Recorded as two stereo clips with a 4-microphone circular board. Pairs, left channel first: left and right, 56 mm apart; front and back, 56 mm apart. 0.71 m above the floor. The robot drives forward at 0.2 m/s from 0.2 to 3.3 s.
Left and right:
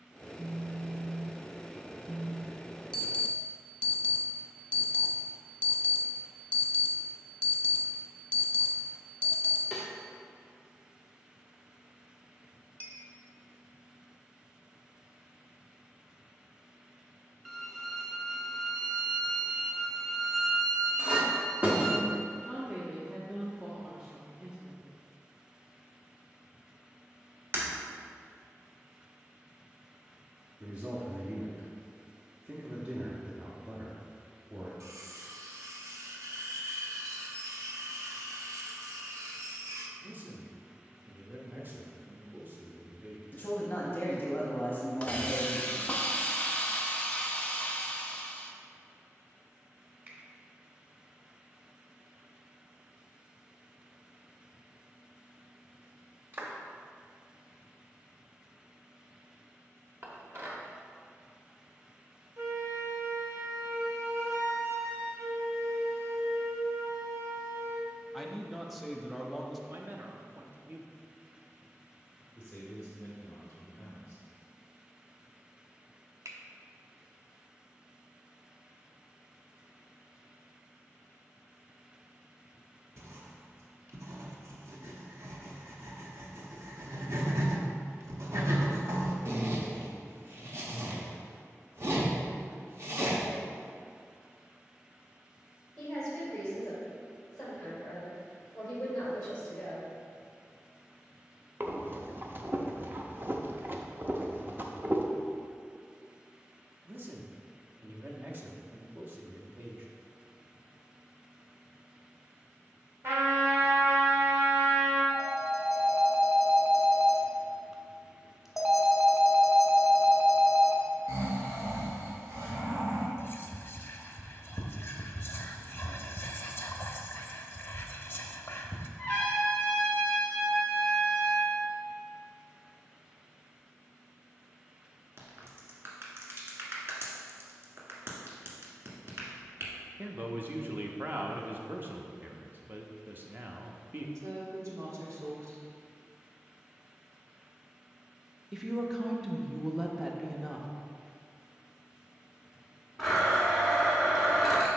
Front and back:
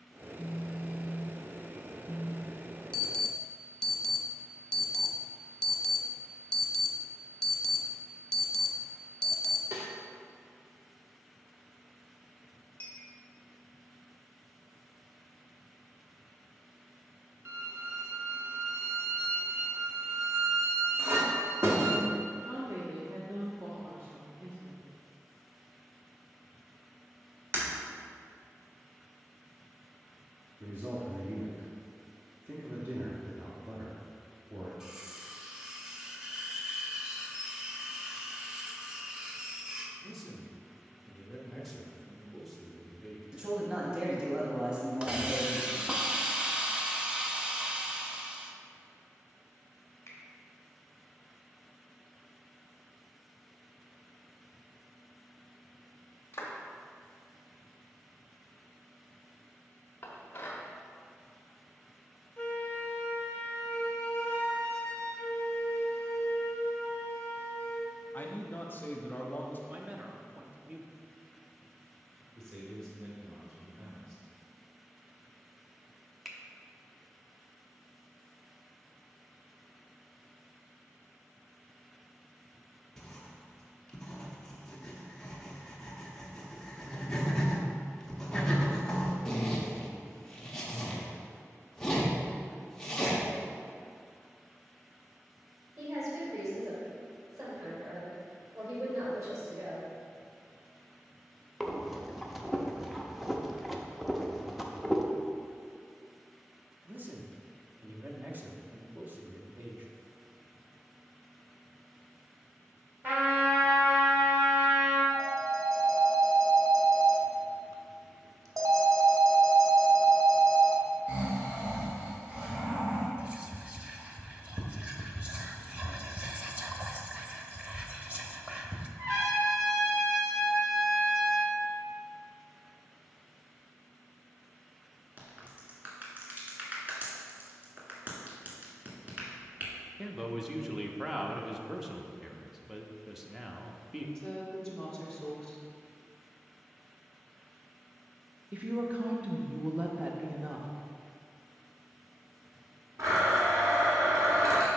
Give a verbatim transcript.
One baby had done for Armstrong instantly. The result was anemic. Think of a dinner without butter, or Listen, if you get an accident, you mostly will be baby. We're told to not dare do otherwise when we're on a baby. I need not say that our longest by men are quite new. The saviors and matriarchs of the families. He has good reasons of some kind or other, or he would not wish us to go. Listen, if you get an accident, you mostly will be baby. Kimbo is usually proud of his personal appearance, but just now, fear. Serve with tomato sauce. If you are kind to me, you will let that be enough.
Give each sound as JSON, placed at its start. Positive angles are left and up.
{"t": 0.2, "sound": "a phone buzzing", "azimuth_deg": -85, "distance_m": 0.7}
{"t": 2.9, "sound": "an alarm", "azimuth_deg": 45, "distance_m": 0.7}
{"t": 9.7, "sound": "a snare drum", "azimuth_deg": 180, "distance_m": 1.1}
{"t": 12.8, "sound": "a clink", "azimuth_deg": -45, "distance_m": 1.0}
{"t": 17.4, "sound": "a violin", "azimuth_deg": -175, "distance_m": 0.6}
{"t": 21.0, "sound": "a clink", "azimuth_deg": -150, "distance_m": 1.2}
{"t": 22.4, "sound": "a woman speaking", "azimuth_deg": -160, "distance_m": 0.8}
{"t": 27.5, "sound": "breaking glass", "azimuth_deg": -135, "distance_m": 1.4}
{"t": 30.6, "sound": "a man speaking", "azimuth_deg": -145, "distance_m": 1.0}
{"t": 34.8, "sound": "cutlery clinking", "azimuth_deg": -100, "distance_m": 0.8}
{"t": 40.0, "sound": "a man speaking", "azimuth_deg": -85, "distance_m": 1.0}
{"t": 43.3, "sound": "a man speaking", "azimuth_deg": 120, "distance_m": 0.9}
{"t": 45.0, "sound": "a hiss", "azimuth_deg": 130, "distance_m": 0.6}
{"t": 50.1, "sound": "a finger snap", "azimuth_deg": -35, "distance_m": 1.6}
{"t": 56.3, "sound": "a clap", "azimuth_deg": -40, "distance_m": 1.1}
{"t": 60.0, "sound": "dishes clattering", "azimuth_deg": -45, "distance_m": 1.0}
{"t": 62.4, "sound": "a flute", "azimuth_deg": -75, "distance_m": 2.0}
{"t": 68.1, "sound": "a man speaking", "azimuth_deg": 0, "distance_m": 0.7}
{"t": 69.7, "sound": "a man speaking", "azimuth_deg": -125, "distance_m": 0.7}
{"t": 72.3, "sound": "a man speaking", "azimuth_deg": 150, "distance_m": 1.0}
{"t": 76.2, "sound": "a finger snap", "azimuth_deg": -90, "distance_m": 0.8}
{"t": 83.0, "sound": "writing", "azimuth_deg": -75, "distance_m": 1.0}
{"t": 89.2, "sound": "a zipper", "azimuth_deg": -75, "distance_m": 1.0}
{"t": 95.8, "sound": "a woman speaking", "azimuth_deg": 160, "distance_m": 2.5}
{"t": 101.6, "sound": "breathing", "azimuth_deg": -90, "distance_m": 0.6}
{"t": 106.8, "sound": "a man speaking", "azimuth_deg": -130, "distance_m": 0.9}
{"t": 113.0, "sound": "a trumpet", "azimuth_deg": -125, "distance_m": 2.0}
{"t": 115.1, "sound": "a phone ringing", "azimuth_deg": -175, "distance_m": 0.7}
{"t": 121.1, "sound": "snoring", "azimuth_deg": -115, "distance_m": 1.8}
{"t": 123.2, "sound": "whispering", "azimuth_deg": 125, "distance_m": 0.7}
{"t": 129.0, "sound": "a trumpet", "azimuth_deg": 155, "distance_m": 2.5}
{"t": 135.2, "sound": "a crack", "azimuth_deg": -125, "distance_m": 1.2}
{"t": 140.0, "sound": "a man speaking", "azimuth_deg": -100, "distance_m": 0.6}
{"t": 144.2, "sound": "a woman speaking", "azimuth_deg": -75, "distance_m": 1.2}
{"t": 148.5, "sound": "a woman speaking", "azimuth_deg": -165, "distance_m": 0.6}
{"t": 153.0, "sound": "a blender", "azimuth_deg": 180, "distance_m": 1.8}